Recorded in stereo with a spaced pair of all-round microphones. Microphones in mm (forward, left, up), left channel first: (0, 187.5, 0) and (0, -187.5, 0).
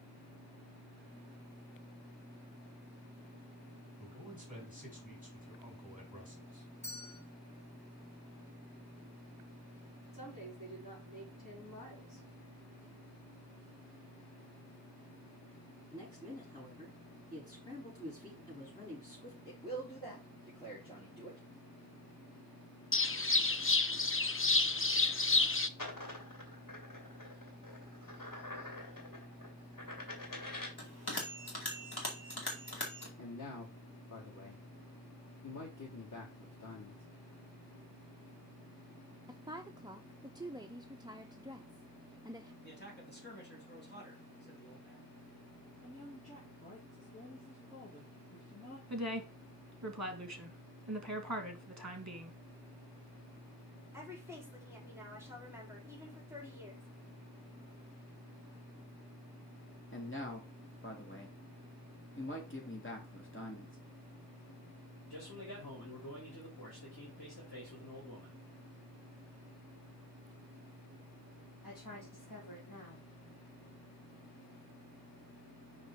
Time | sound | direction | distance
4.0 | a man speaking | 20° right (ahead or behind) | 3.5 m
6.8 | a bell | 15° left (ahead or behind) | 5 m
10.1 | a woman speaking | 60° left (ahead or behind) | 4 m
15.9 | a woman speaking | 15° left (ahead or behind) | 5 m
19.4 | a man speaking | 15° left (ahead or behind) | 3.5 m
22.9 | a bird | 35° left (ahead or behind) | 0.5 m
25.8 | a dropped coin | 60° left (ahead or behind) | 2.5 m
30.8 | a bell | 85° left | 2 m
33.2 | a man speaking | 55° left (ahead or behind) | 1.6 m
39.3 | a woman speaking | 10° right (ahead or behind) | 0.5 m
42.6 | a man speaking | 25° left (ahead or behind) | 3 m
45.8 | a woman speaking | 20° left (ahead or behind) | 2.5 m
48.9 | a woman speaking | 45° right (ahead or behind) | 1.5 m
53.9 | a woman speaking | 5° right (ahead or behind) | 3.5 m
59.9 | a man speaking | 30° left (ahead or behind) | 2.5 m
65.1 | a man speaking | 85° left | 2.5 m
71.6 | a woman speaking | 60° left (ahead or behind) | 2.5 m